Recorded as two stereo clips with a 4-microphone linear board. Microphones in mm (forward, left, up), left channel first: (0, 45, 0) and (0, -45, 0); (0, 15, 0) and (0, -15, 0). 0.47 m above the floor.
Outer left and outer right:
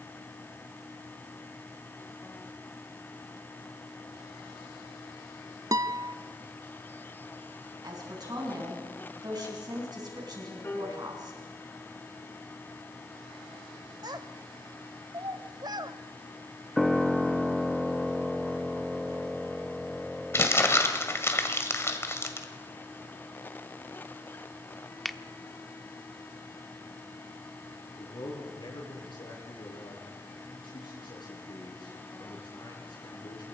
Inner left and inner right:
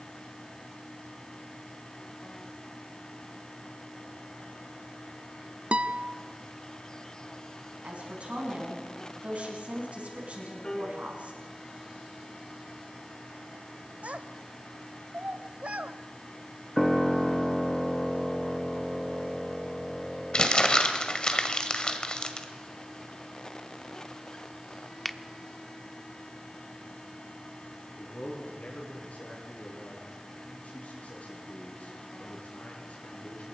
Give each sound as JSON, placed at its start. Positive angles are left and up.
{"t": 5.7, "sound": "a guitar", "side_deg": -40, "distance_m": 0.6}
{"t": 7.8, "sound": "a woman speaking", "side_deg": -50, "distance_m": 5.0}
{"t": 10.6, "sound": "a piano", "side_deg": 30, "distance_m": 3.0}
{"t": 14.0, "sound": "a child speaking", "side_deg": -50, "distance_m": 1.3}
{"t": 16.8, "sound": "a piano", "side_deg": 0, "distance_m": 0.6}
{"t": 20.3, "sound": "crumpling", "side_deg": 30, "distance_m": 1.9}
{"t": 25.1, "sound": "a finger snap", "side_deg": 0, "distance_m": 0.7}
{"t": 28.0, "sound": "a man speaking", "side_deg": 60, "distance_m": 5.5}